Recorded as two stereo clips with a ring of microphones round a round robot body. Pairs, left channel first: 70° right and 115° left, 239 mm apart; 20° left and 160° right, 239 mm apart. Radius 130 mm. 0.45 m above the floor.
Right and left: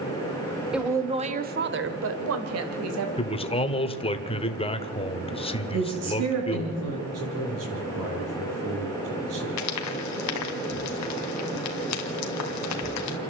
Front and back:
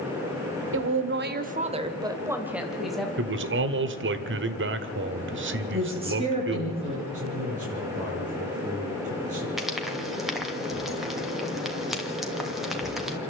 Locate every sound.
0.7 s a woman speaking: 160° right, 1.6 m; by 3.1 s 110° left, 3 m
3.2 s a man speaking: 130° right, 1.7 m
5.7 s a woman speaking: 135° left, 8 m
7.1 s a man speaking: 140° left, 7 m
9.6 s frying: 70° right, 2 m